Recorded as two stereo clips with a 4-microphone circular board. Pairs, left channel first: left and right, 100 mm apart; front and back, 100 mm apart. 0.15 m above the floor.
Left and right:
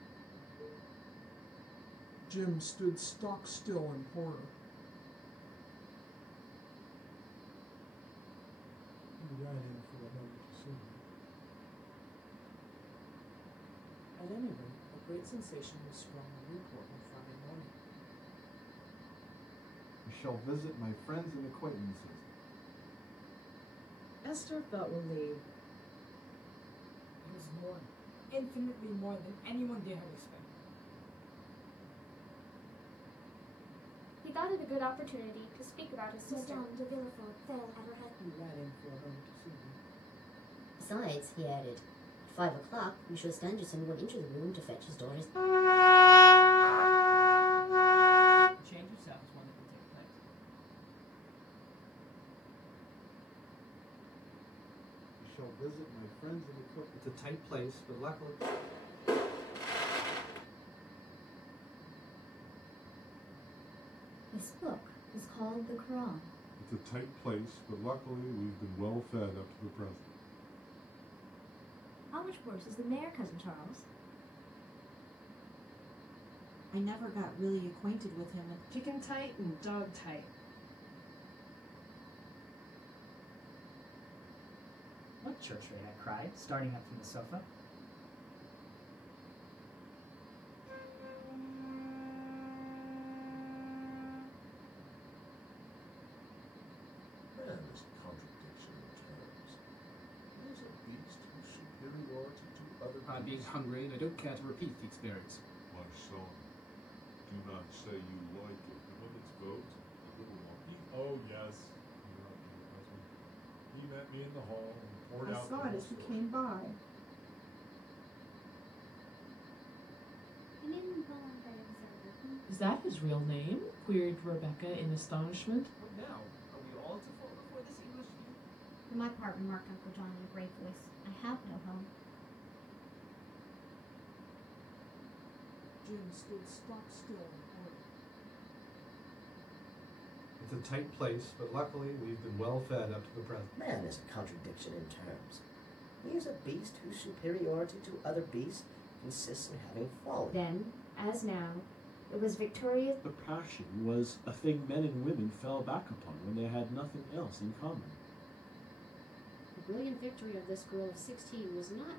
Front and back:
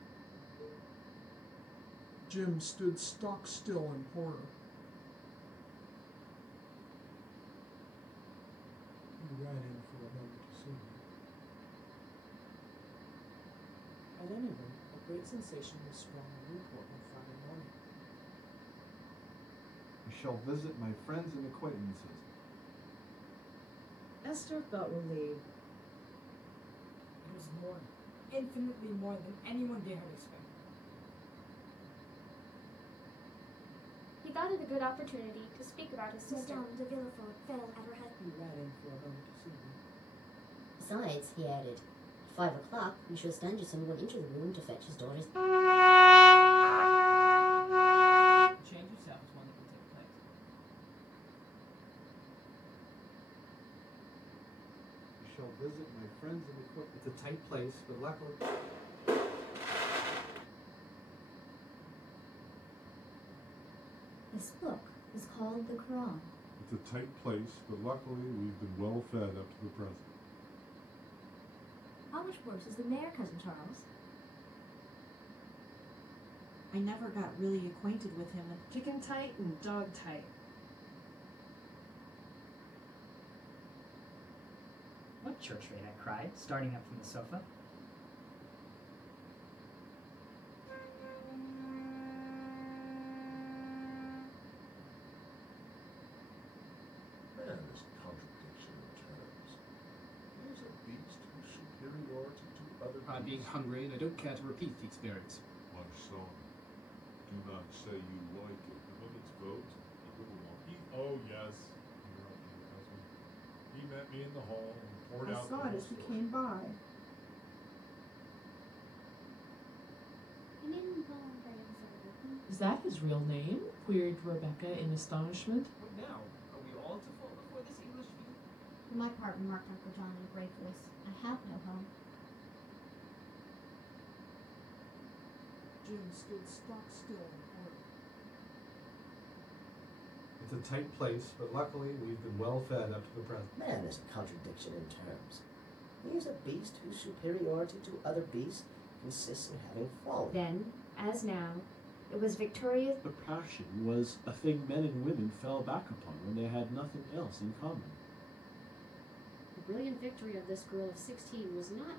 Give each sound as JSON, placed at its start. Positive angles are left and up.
{"t": 0.6, "sound": "a cowbell", "azimuth_deg": 15, "distance_m": 0.5}
{"t": 2.3, "sound": "a woman speaking", "azimuth_deg": 95, "distance_m": 1.5}
{"t": 9.2, "sound": "a man speaking", "azimuth_deg": 110, "distance_m": 2.0}
{"t": 14.2, "sound": "a woman speaking", "azimuth_deg": 150, "distance_m": 1.9}
{"t": 20.1, "sound": "a man speaking", "azimuth_deg": 95, "distance_m": 1.0}
{"t": 24.2, "sound": "a woman speaking", "azimuth_deg": 130, "distance_m": 2.0}
{"t": 27.2, "sound": "a man speaking", "azimuth_deg": 40, "distance_m": 1.4}
{"t": 34.2, "sound": "a woman speaking", "azimuth_deg": -125, "distance_m": 1.0}
{"t": 36.3, "sound": "a woman speaking", "azimuth_deg": -95, "distance_m": 1.4}
{"t": 38.2, "sound": "a man speaking", "azimuth_deg": -55, "distance_m": 1.5}
{"t": 40.8, "sound": "a woman speaking", "azimuth_deg": 145, "distance_m": 2.0}
{"t": 45.4, "sound": "a trumpet", "azimuth_deg": 105, "distance_m": 0.7}
{"t": 48.6, "sound": "a man speaking", "azimuth_deg": 140, "distance_m": 2.5}
{"t": 55.2, "sound": "a man speaking", "azimuth_deg": 125, "distance_m": 1.9}
{"t": 56.9, "sound": "a man speaking", "azimuth_deg": 25, "distance_m": 1.6}
{"t": 58.4, "sound": "a pop", "azimuth_deg": 125, "distance_m": 2.0}
{"t": 64.3, "sound": "a woman speaking", "azimuth_deg": -30, "distance_m": 1.4}
{"t": 66.6, "sound": "a man speaking", "azimuth_deg": 160, "distance_m": 1.2}
{"t": 72.1, "sound": "a woman speaking", "azimuth_deg": -25, "distance_m": 1.1}
{"t": 76.7, "sound": "a woman speaking", "azimuth_deg": -115, "distance_m": 1.3}
{"t": 78.7, "sound": "a woman speaking", "azimuth_deg": 125, "distance_m": 1.8}
{"t": 85.2, "sound": "a man speaking", "azimuth_deg": -100, "distance_m": 1.7}
{"t": 90.7, "sound": "a flute", "azimuth_deg": -25, "distance_m": 0.7}
{"t": 97.3, "sound": "a man speaking", "azimuth_deg": 110, "distance_m": 1.6}
{"t": 103.1, "sound": "a man speaking", "azimuth_deg": 115, "distance_m": 1.1}
{"t": 105.7, "sound": "a man speaking", "azimuth_deg": 30, "distance_m": 1.0}
{"t": 108.9, "sound": "a man speaking", "azimuth_deg": 105, "distance_m": 1.8}
{"t": 110.7, "sound": "a man speaking", "azimuth_deg": -65, "distance_m": 1.6}
{"t": 115.2, "sound": "a woman speaking", "azimuth_deg": -50, "distance_m": 1.7}
{"t": 120.6, "sound": "a woman speaking", "azimuth_deg": 160, "distance_m": 2.0}
{"t": 122.5, "sound": "a woman speaking", "azimuth_deg": 145, "distance_m": 1.7}
{"t": 125.8, "sound": "a man speaking", "azimuth_deg": 70, "distance_m": 1.8}
{"t": 128.9, "sound": "a woman speaking", "azimuth_deg": 10, "distance_m": 1.3}
{"t": 135.8, "sound": "a woman speaking", "azimuth_deg": 95, "distance_m": 2.0}
{"t": 140.4, "sound": "a man speaking", "azimuth_deg": -15, "distance_m": 1.6}
{"t": 143.6, "sound": "a man speaking", "azimuth_deg": 150, "distance_m": 1.9}
{"t": 150.3, "sound": "a woman speaking", "azimuth_deg": 75, "distance_m": 1.5}
{"t": 153.0, "sound": "a man speaking", "azimuth_deg": 135, "distance_m": 1.1}
{"t": 159.6, "sound": "a woman speaking", "azimuth_deg": 115, "distance_m": 2.5}